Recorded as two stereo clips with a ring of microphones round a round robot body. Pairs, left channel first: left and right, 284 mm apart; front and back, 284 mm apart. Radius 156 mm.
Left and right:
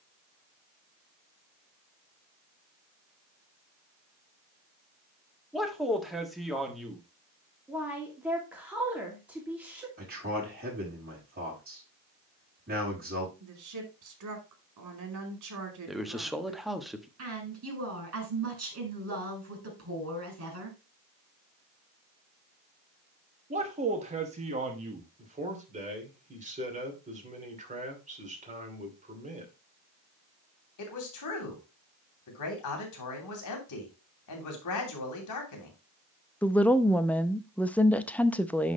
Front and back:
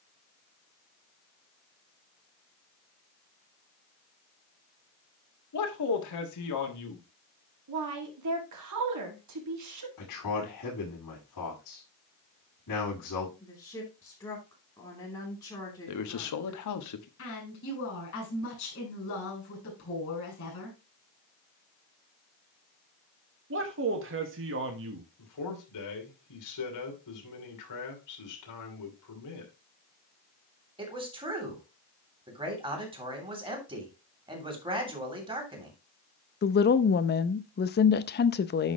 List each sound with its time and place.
5.5 s a man speaking: straight ahead, 1.9 m
7.7 s a woman speaking: 175° right, 2 m
10.0 s a man speaking: 35° right, 5 m
13.4 s a woman speaking: 80° right, 3 m
15.9 s a man speaking: straight ahead, 1.2 m
17.2 s a woman speaking: 55° right, 5 m
23.5 s a man speaking: 150° right, 1.3 m
25.2 s a man speaking: 25° right, 3 m
30.8 s a man speaking: 110° left, 3 m
36.4 s a woman speaking: 10° left, 0.6 m